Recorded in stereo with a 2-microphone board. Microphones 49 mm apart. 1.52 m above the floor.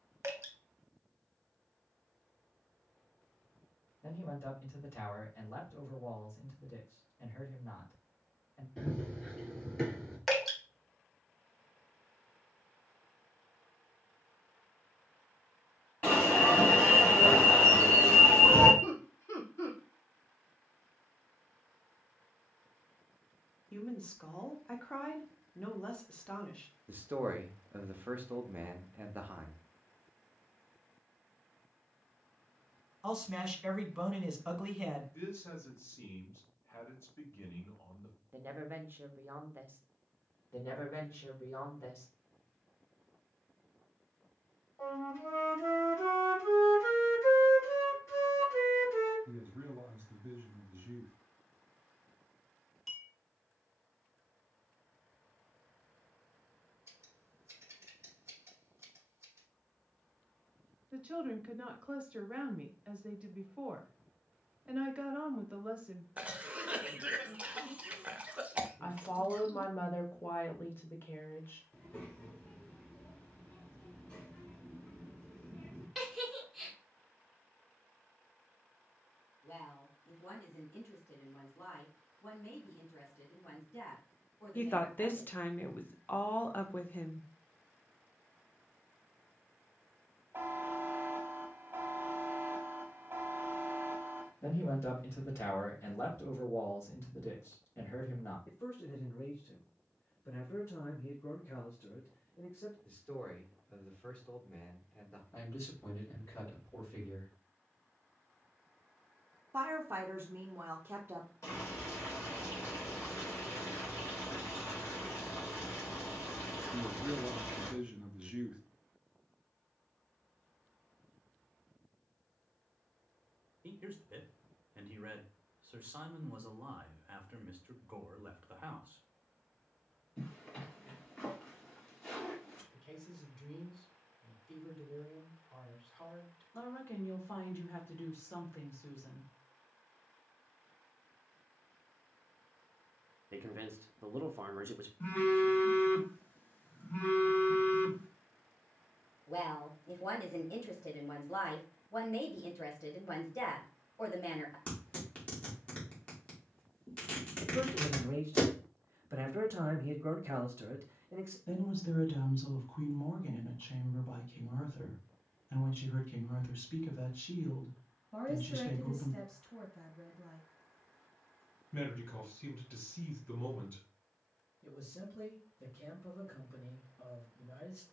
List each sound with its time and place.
0.2 s dripping: 60° right (ahead or behind), 0.8 m
4.0 s a man speaking: 55° left (ahead or behind), 2.5 m
8.8 s running footsteps: 20° left (ahead or behind), 1.7 m; by 10.2 s 5° left (ahead or behind), 1.5 m
10.3 s dripping: 5° left (ahead or behind), 1.3 m
16.0 s an alarm: 40° left (ahead or behind), 1.6 m
18.8 s laughter: 80° left, 1.7 m
23.7 s a woman speaking: 20° left (ahead or behind), 0.8 m
26.9 s a man speaking: 40° right (ahead or behind), 0.6 m
33.0 s a man speaking: 10° right (ahead or behind), 1.1 m
35.1 s a man speaking: 60° left (ahead or behind), 1.0 m
38.3 s a woman speaking: 45° right (ahead or behind), 0.6 m
40.5 s a woman speaking: 60° left (ahead or behind), 1.7 m
44.8 s a flute: 75° left (ahead or behind), 2 m
49.2 s a man speaking: 55° right (ahead or behind), 1.0 m
52.9 s a clink: centre (ahead or behind), 1.0 m
56.9 s scissors: 65° right (ahead or behind), 0.9 m
60.9 s a woman speaking: 25° right (ahead or behind), 0.8 m
66.2 s a cough: 25° right (ahead or behind), 0.6 m
68.8 s a woman speaking: 50° left (ahead or behind), 0.9 m
71.7 s a child speaking: 30° left (ahead or behind), 1.9 m
76.0 s a giggle: centre (ahead or behind), 0.9 m
79.4 s a woman speaking: 65° left (ahead or behind), 2 m
84.5 s a woman speaking: 40° left (ahead or behind), 0.6 m
90.3 s a buzzer: 45° right (ahead or behind), 0.6 m
94.4 s a man speaking: 60° left (ahead or behind), 2 m
98.5 s a man speaking: 80° left, 0.9 m
102.8 s a man speaking: 25° left (ahead or behind), 1.2 m
105.3 s a man speaking: 70° left (ahead or behind), 2.5 m
109.5 s a woman speaking: 50° right (ahead or behind), 0.6 m
111.4 s boiling: 75° left (ahead or behind), 1.8 m
116.7 s a man speaking: 20° right (ahead or behind), 0.5 m
123.6 s a man speaking: 35° right (ahead or behind), 0.9 m
130.2 s a zipper: 20° left (ahead or behind), 2.0 m
132.7 s a man speaking: 5° left (ahead or behind), 1.4 m
136.5 s a woman speaking: 55° left (ahead or behind), 1.3 m
143.3 s a man speaking: 55° right (ahead or behind), 0.5 m
145.0 s a phone buzzing: 35° left (ahead or behind), 0.7 m
149.3 s a woman speaking: 85° left, 1.5 m
154.7 s tearing paper: 25° left (ahead or behind), 1.4 m
157.4 s a man speaking: 60° right (ahead or behind), 0.8 m
161.5 s a woman speaking: 45° left (ahead or behind), 1.4 m
168.1 s a woman speaking: 10° left (ahead or behind), 1.4 m
171.7 s a man speaking: 30° left (ahead or behind), 2 m
174.6 s a man speaking: 70° left (ahead or behind), 1.9 m